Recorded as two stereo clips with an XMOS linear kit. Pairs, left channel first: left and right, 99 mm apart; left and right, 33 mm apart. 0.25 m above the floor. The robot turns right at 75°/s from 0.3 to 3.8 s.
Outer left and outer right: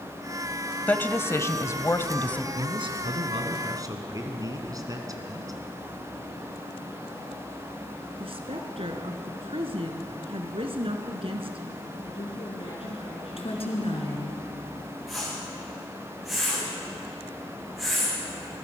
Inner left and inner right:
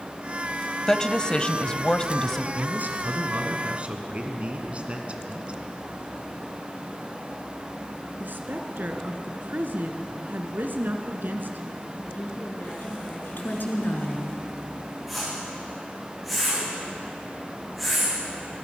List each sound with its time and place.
0.9 s a woman speaking: 15° left (ahead or behind), 1.0 m; by 2.5 s 10° left (ahead or behind), 1.0 m
2.6 s a man speaking: 135° right, 2.5 m; by 5.6 s 40° right, 2.5 m
8.2 s a woman speaking: 65° right (ahead or behind), 2.5 m
12.0 s a woman speaking: 65° left (ahead or behind), 3.5 m
13.4 s a woman speaking: 65° left (ahead or behind), 4 m
15.1 s a whoosh: centre (ahead or behind), 9 m